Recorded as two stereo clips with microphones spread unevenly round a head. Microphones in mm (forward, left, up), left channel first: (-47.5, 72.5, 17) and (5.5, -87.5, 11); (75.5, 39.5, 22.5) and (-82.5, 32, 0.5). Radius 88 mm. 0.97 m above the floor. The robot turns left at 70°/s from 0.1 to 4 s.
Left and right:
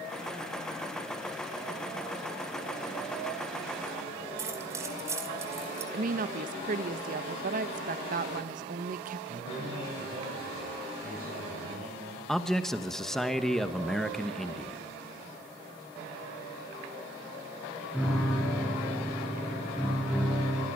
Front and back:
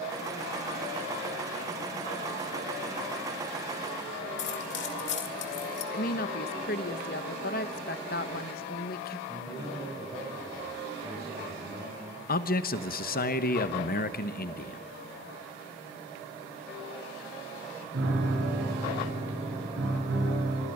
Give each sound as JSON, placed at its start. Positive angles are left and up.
{"t": 4.4, "sound": "keys jangling", "azimuth_deg": 5, "distance_m": 1.9}
{"t": 5.9, "sound": "a woman speaking", "azimuth_deg": -35, "distance_m": 0.7}
{"t": 9.3, "sound": "a man speaking", "azimuth_deg": -105, "distance_m": 5.0}
{"t": 12.3, "sound": "a man speaking", "azimuth_deg": 20, "distance_m": 1.1}
{"t": 17.9, "sound": "a piano", "azimuth_deg": -165, "distance_m": 5.5}